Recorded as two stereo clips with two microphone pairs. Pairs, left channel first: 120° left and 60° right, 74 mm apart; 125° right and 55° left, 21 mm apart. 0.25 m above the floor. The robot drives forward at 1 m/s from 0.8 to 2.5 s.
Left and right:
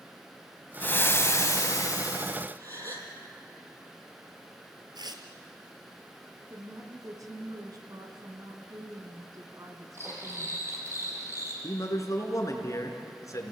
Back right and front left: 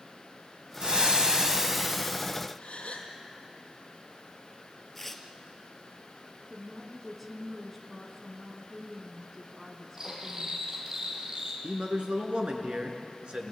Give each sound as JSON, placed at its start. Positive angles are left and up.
{"t": 0.8, "sound": "frying", "azimuth_deg": 65, "distance_m": 1.2}
{"t": 2.6, "sound": "a gasp", "azimuth_deg": -95, "distance_m": 3.5}
{"t": 5.0, "sound": "tearing paper", "azimuth_deg": -45, "distance_m": 1.9}
{"t": 6.5, "sound": "a woman speaking", "azimuth_deg": -35, "distance_m": 3.0}
{"t": 10.0, "sound": "cutlery clinking", "azimuth_deg": -5, "distance_m": 6.0}
{"t": 11.6, "sound": "a man speaking", "azimuth_deg": 85, "distance_m": 3.5}